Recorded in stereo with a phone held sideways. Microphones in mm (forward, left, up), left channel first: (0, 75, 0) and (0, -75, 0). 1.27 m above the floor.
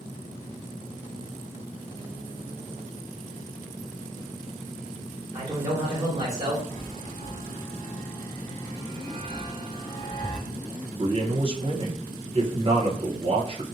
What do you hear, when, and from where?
5.3 s a man speaking: 25° right (ahead or behind), 1.8 m
6.7 s a chime: 30° left (ahead or behind), 1.2 m
11.0 s a man speaking: 40° right (ahead or behind), 0.8 m